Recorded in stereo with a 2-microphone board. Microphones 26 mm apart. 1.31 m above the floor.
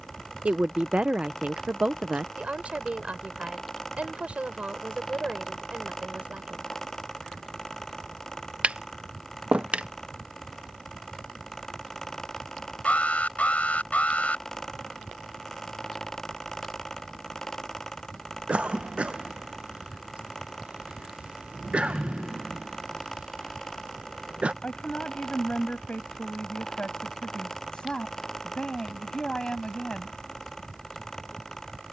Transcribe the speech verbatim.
It would be better, I think, for both of us. The armchair being occupied, M. Fauchelevent was obliterated and nothing was lacking. I cannot even render faithfully the effect of to be slap, bang, here I am again.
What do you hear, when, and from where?
0.5 s a woman speaking: 60° right (ahead or behind)
2.4 s a woman speaking: 55° right (ahead or behind)
8.6 s tapping: 65° right (ahead or behind)
12.8 s an alarm: 75° left (ahead or behind)
18.5 s a cough: 55° right (ahead or behind)
24.6 s a woman speaking: 65° left (ahead or behind)
27.7 s a woman speaking: 45° left (ahead or behind)